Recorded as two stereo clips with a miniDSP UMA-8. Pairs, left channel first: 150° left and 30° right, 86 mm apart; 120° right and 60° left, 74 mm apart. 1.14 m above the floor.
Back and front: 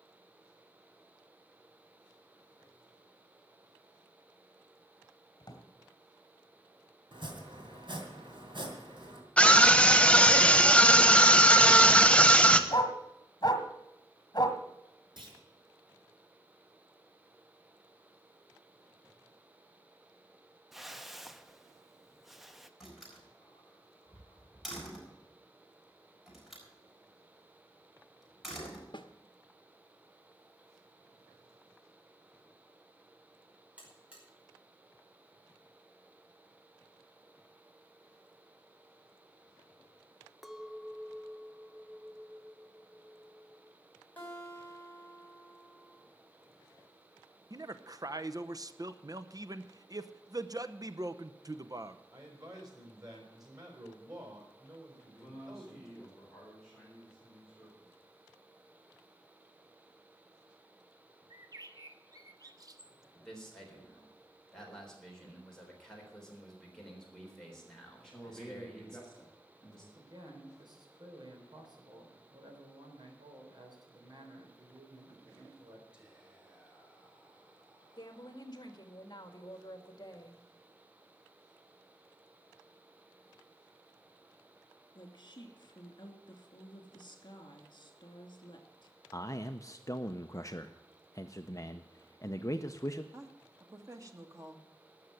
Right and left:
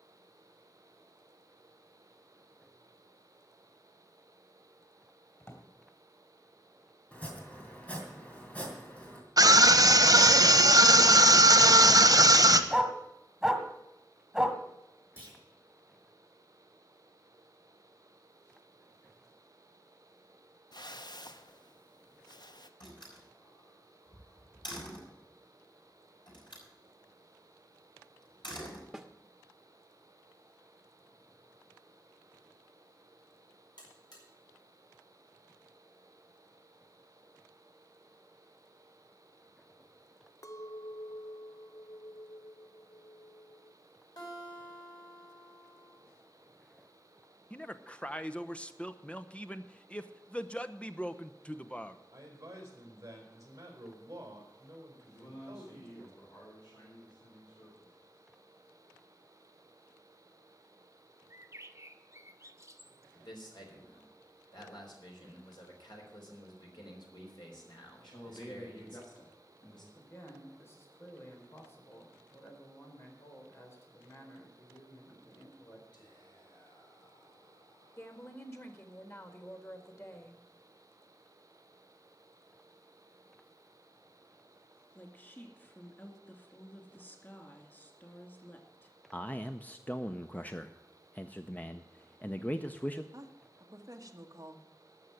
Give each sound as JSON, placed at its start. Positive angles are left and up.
{"t": 5.4, "sound": "a drawer", "azimuth_deg": -170, "distance_m": 2.5}
{"t": 7.1, "sound": "chopping", "azimuth_deg": -50, "distance_m": 2.5}
{"t": 9.4, "sound": "a scream", "azimuth_deg": 75, "distance_m": 1.1}
{"t": 12.7, "sound": "a dog barking", "azimuth_deg": 145, "distance_m": 1.3}
{"t": 15.2, "sound": "a clunk", "azimuth_deg": 0, "distance_m": 6.0}
{"t": 20.7, "sound": "a whoosh", "azimuth_deg": -120, "distance_m": 0.7}
{"t": 22.8, "sound": "a door slam", "azimuth_deg": -120, "distance_m": 8.0}
{"t": 28.9, "sound": "a snare drum", "azimuth_deg": 150, "distance_m": 0.9}
{"t": 33.8, "sound": "a buzzer", "azimuth_deg": -105, "distance_m": 5.0}
{"t": 40.4, "sound": "a clink", "azimuth_deg": -120, "distance_m": 0.5}
{"t": 44.2, "sound": "a guitar", "azimuth_deg": -140, "distance_m": 3.5}
{"t": 47.5, "sound": "a man speaking", "azimuth_deg": -50, "distance_m": 0.7}
{"t": 52.1, "sound": "a man speaking", "azimuth_deg": 10, "distance_m": 4.5}
{"t": 55.1, "sound": "a man speaking", "azimuth_deg": -120, "distance_m": 4.5}
{"t": 61.3, "sound": "a bird", "azimuth_deg": 15, "distance_m": 0.8}
{"t": 63.1, "sound": "a man speaking", "azimuth_deg": -130, "distance_m": 3.5}
{"t": 68.0, "sound": "a man speaking", "azimuth_deg": -130, "distance_m": 7.0}
{"t": 70.0, "sound": "a man speaking", "azimuth_deg": -65, "distance_m": 3.5}
{"t": 75.9, "sound": "whispering", "azimuth_deg": -110, "distance_m": 4.0}
{"t": 78.0, "sound": "a woman speaking", "azimuth_deg": -170, "distance_m": 1.9}
{"t": 85.0, "sound": "a woman speaking", "azimuth_deg": 180, "distance_m": 2.5}
{"t": 89.1, "sound": "a man speaking", "azimuth_deg": 180, "distance_m": 0.5}
{"t": 93.1, "sound": "a woman speaking", "azimuth_deg": 20, "distance_m": 1.3}